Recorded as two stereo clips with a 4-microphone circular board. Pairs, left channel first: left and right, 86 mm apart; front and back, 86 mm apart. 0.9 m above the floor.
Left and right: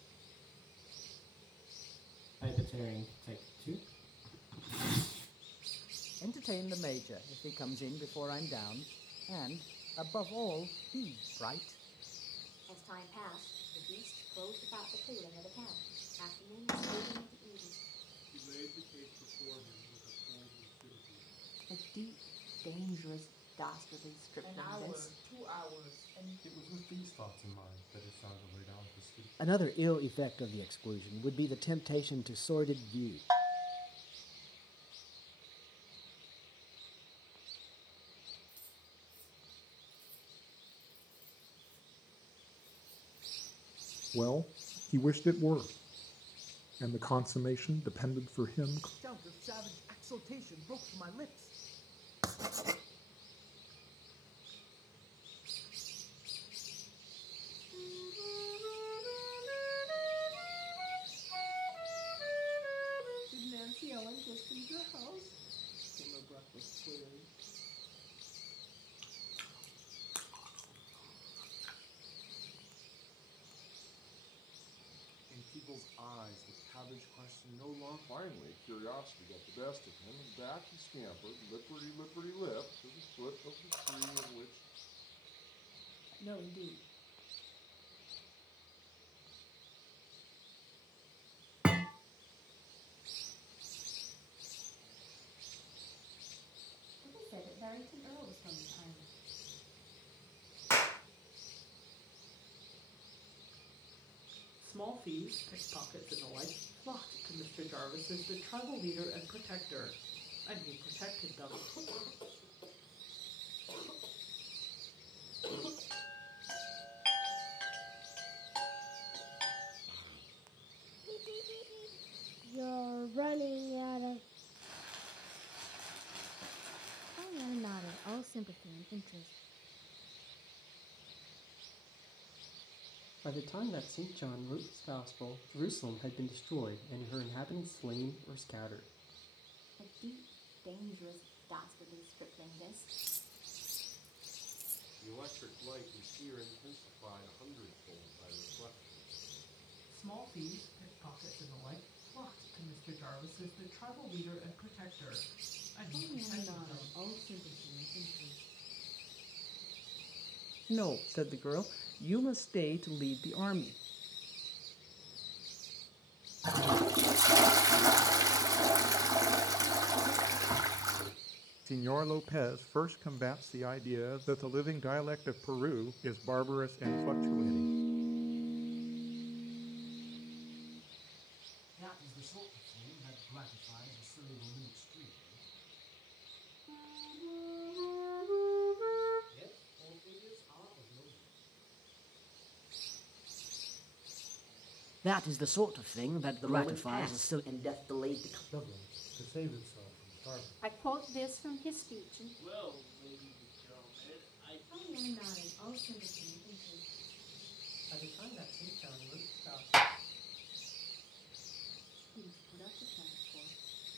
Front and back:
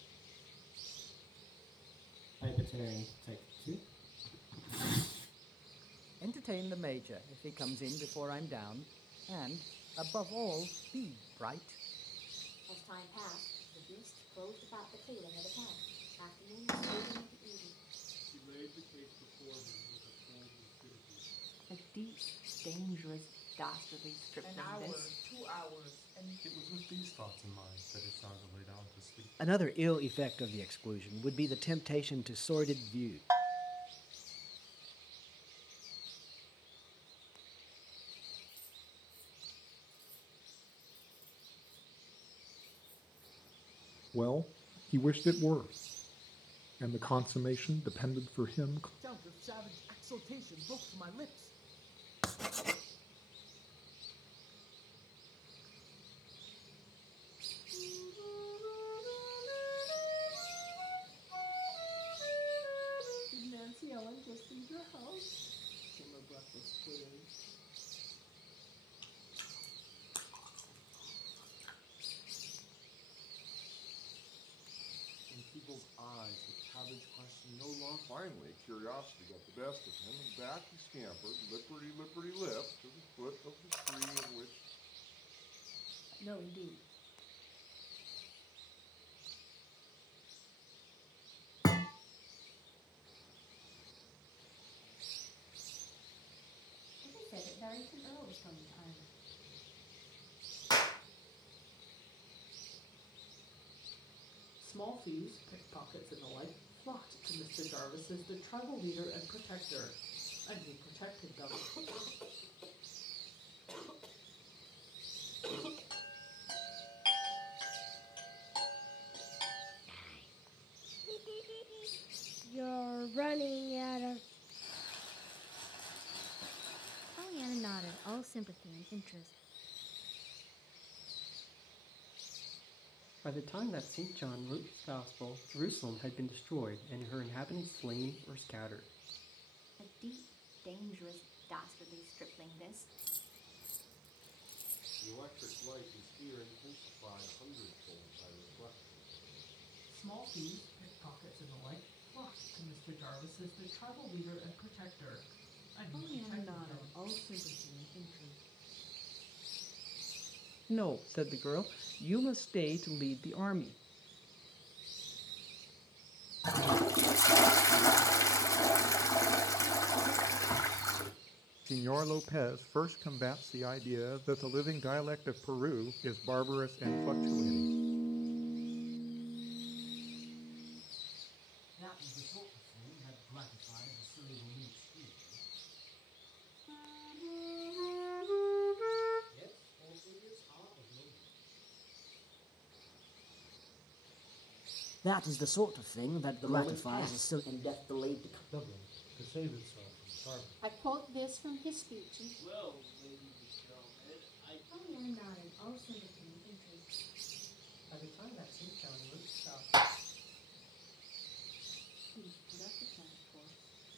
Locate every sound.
2.4 s tearing paper: 15° left, 8.5 m
6.2 s a man speaking: 125° left, 0.6 m
12.7 s a woman speaking: 35° left, 3 m
16.7 s a cupboard door: 50° left, 1.4 m
18.3 s a man speaking: 10° left, 8 m
21.7 s a woman speaking: 65° left, 1.6 m
24.4 s a woman speaking: 60° right, 4 m
26.4 s a man speaking: 85° left, 2.5 m
29.4 s a man speaking: 80° left, 0.5 m
33.3 s a bell: 130° right, 1.0 m
38.5 s keys jangling: 15° right, 4 m
44.1 s a man speaking: 60° left, 0.6 m
49.0 s a man speaking: 140° right, 1.0 m
52.2 s writing: 85° right, 0.8 m
57.7 s a flute: straight ahead, 2.0 m
63.3 s a woman speaking: 35° right, 2 m
69.0 s chewing: 15° right, 2.5 m
75.3 s a man speaking: 35° right, 2.0 m
78.1 s a man speaking: 70° left, 1.9 m
83.7 s a camera shutter: 90° right, 1.9 m
86.1 s a woman speaking: 75° left, 2 m
91.6 s a thud: 15° right, 1.3 m
97.0 s a woman speaking: 45° right, 5 m
100.7 s a clap: 30° left, 3 m
104.6 s a woman speaking: 20° right, 2.5 m
111.5 s a cough: 80° left, 3 m
115.9 s a chime: 15° left, 6 m
119.9 s a child speaking: 85° right, 0.8 m
124.5 s crumpling: 10° right, 4 m
127.2 s a woman speaking: 95° right, 0.7 m
133.2 s a man speaking: 70° left, 1.3 m
139.8 s a woman speaking: 85° right, 2 m
143.0 s keys jangling: 5° left, 0.8 m
145.0 s a man speaking: 5° left, 3 m
149.9 s a woman speaking: 25° left, 8 m
155.9 s a woman speaking: 90° right, 1.9 m
160.7 s a woman speaking: 60° left, 0.9 m
166.4 s a toilet flushing: 45° right, 1.6 m
171.7 s a man speaking: 135° right, 0.5 m
176.8 s a guitar: 5° left, 8.5 m
181.8 s a man speaking: straight ahead, 8.5 m
186.7 s a flute: 90° right, 2.5 m
189.3 s a man speaking: 10° left, 8.5 m
195.0 s a man speaking: 15° right, 0.8 m
196.4 s a man speaking: 5° right, 3 m
198.5 s a man speaking: 40° left, 3 m
200.6 s a woman speaking: 155° left, 1.8 m
202.4 s laughter: straight ahead, 8.5 m
204.7 s a woman speaking: 20° left, 4.5 m
207.9 s a man speaking: 10° left, 6 m
209.7 s a gunshot: 175° right, 1.2 m
212.2 s a woman speaking: 25° left, 2.5 m